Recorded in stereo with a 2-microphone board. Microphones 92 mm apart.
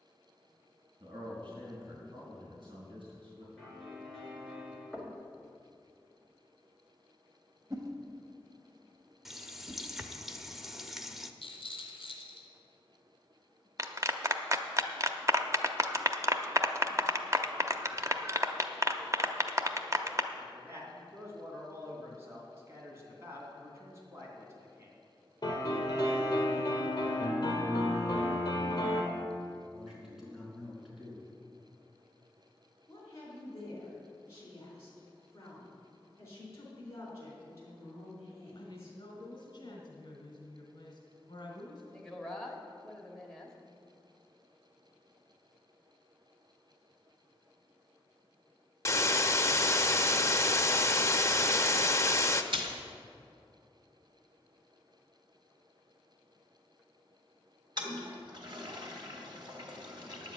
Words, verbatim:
The Earl of Stamford followed him at some distance. After that, he throws water all over himself, scatters it about, and returns quietly to the camp. Washington did not know what to do. What have you there? She asked, frowning, as she took the object into her own hands. I mean, you know, there was a chance of your losing your place where I lose. Think it'll ride? What do the men ask?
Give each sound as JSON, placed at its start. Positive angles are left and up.
{"t": 1.0, "sound": "a man speaking", "side_deg": -55, "distance_m": 5.0}
{"t": 3.6, "sound": "a piano", "side_deg": 0, "distance_m": 5.0}
{"t": 4.9, "sound": "knocking", "side_deg": -5, "distance_m": 1.6}
{"t": 7.7, "sound": "a whoosh", "side_deg": -40, "distance_m": 1.2}
{"t": 9.2, "sound": "a running tap", "side_deg": 0, "distance_m": 0.7}
{"t": 11.4, "sound": "a rattle", "side_deg": 60, "distance_m": 2.0}
{"t": 13.8, "sound": "a clap", "side_deg": -35, "distance_m": 0.7}
{"t": 20.4, "sound": "a man speaking", "side_deg": -25, "distance_m": 3.0}
{"t": 25.4, "sound": "a piano", "side_deg": 45, "distance_m": 2.0}
{"t": 29.7, "sound": "a man speaking", "side_deg": -5, "distance_m": 4.5}
{"t": 32.9, "sound": "a woman speaking", "side_deg": 30, "distance_m": 4.0}
{"t": 38.5, "sound": "a woman speaking", "side_deg": 55, "distance_m": 1.6}
{"t": 41.9, "sound": "a woman speaking", "side_deg": 5, "distance_m": 1.8}
{"t": 48.9, "sound": "a hiss", "side_deg": 30, "distance_m": 0.6}
{"t": 52.5, "sound": "a splash", "side_deg": -65, "distance_m": 1.5}
{"t": 57.8, "sound": "a toilet flushing", "side_deg": -55, "distance_m": 1.9}